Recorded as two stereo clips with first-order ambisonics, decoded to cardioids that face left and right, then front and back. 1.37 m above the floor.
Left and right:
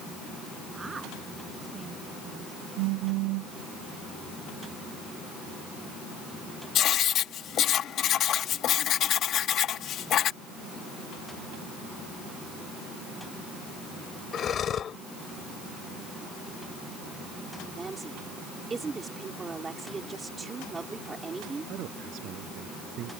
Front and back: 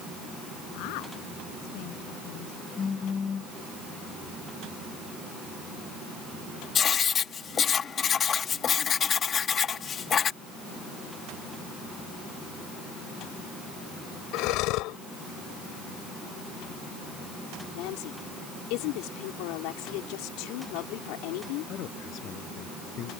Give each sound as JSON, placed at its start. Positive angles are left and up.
{"t": 0.7, "sound": "a woman speaking", "azimuth_deg": -15}
{"t": 2.8, "sound": "a phone buzzing", "azimuth_deg": -70}
{"t": 6.8, "sound": "writing", "azimuth_deg": 55}
{"t": 14.3, "sound": "breathing", "azimuth_deg": 30}
{"t": 17.8, "sound": "a woman speaking", "azimuth_deg": -15}
{"t": 21.7, "sound": "a man speaking", "azimuth_deg": -45}